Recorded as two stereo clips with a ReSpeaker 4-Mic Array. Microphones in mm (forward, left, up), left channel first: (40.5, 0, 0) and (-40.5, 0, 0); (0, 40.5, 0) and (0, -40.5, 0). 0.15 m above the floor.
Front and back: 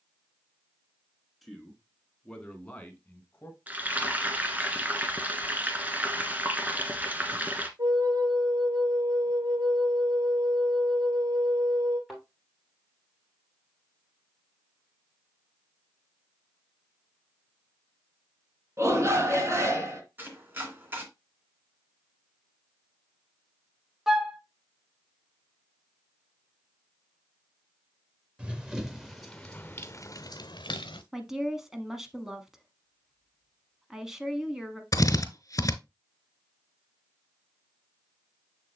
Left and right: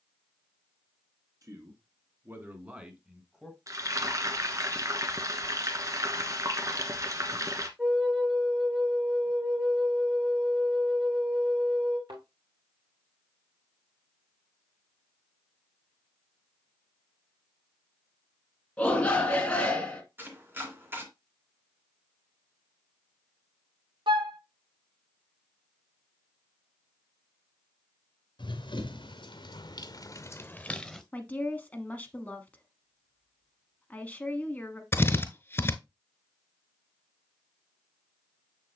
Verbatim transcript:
two. Whether light incorporates My dearest and much beloved, I assure you your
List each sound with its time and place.
1.4 s a man speaking: 90° right, 2 m; by 3.6 s 5° left, 1.6 m
3.7 s frying: 120° right, 1.2 m
7.8 s a flute: 170° right, 3.5 m
12.1 s a thud: 95° right, 2.5 m
18.8 s a shout: 155° left, 1.9 m
20.2 s chopping: 135° right, 2 m
24.1 s a flute: 95° right, 0.7 m
28.4 s running footsteps: 100° left, 1.4 m; by 31.0 s straight ahead, 0.9 m
31.1 s a woman speaking: 110° left, 1.0 m
34.9 s a drill: 35° left, 0.8 m